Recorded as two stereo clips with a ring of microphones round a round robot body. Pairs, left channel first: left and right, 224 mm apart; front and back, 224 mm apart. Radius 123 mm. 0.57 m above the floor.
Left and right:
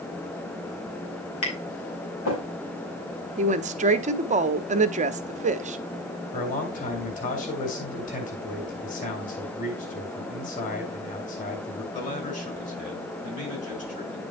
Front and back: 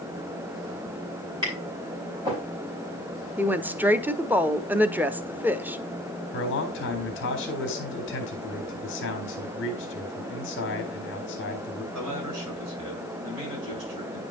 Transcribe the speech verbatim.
He went straight to the bowl and addressed the fish. For a long time, Natasha listened attentively to the sounds that reached her from inside and outside the room. The latter shook his head and made a gesture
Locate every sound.
1.4 s tapping: 105° left, 4 m
3.4 s a woman speaking: 105° right, 0.8 m
6.3 s a man speaking: 35° left, 1.9 m
11.9 s a man speaking: 145° left, 5.5 m